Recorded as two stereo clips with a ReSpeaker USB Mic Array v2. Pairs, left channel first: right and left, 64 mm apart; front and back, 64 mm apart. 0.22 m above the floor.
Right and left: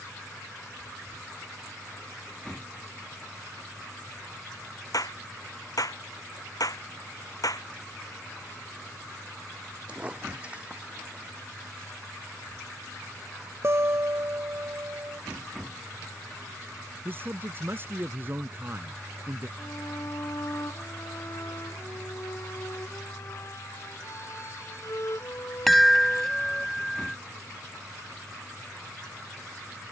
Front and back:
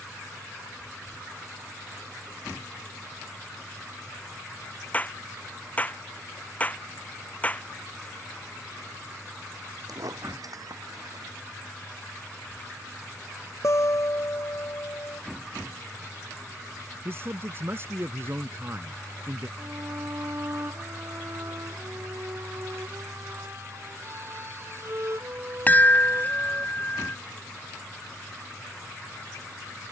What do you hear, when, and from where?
4.9 s a clap: 65° right
9.9 s a squeak: 160° left
13.6 s a guitar: 40° left
17.1 s a man speaking: 135° left
19.6 s a violin: 135° right
25.7 s a chime: 5° right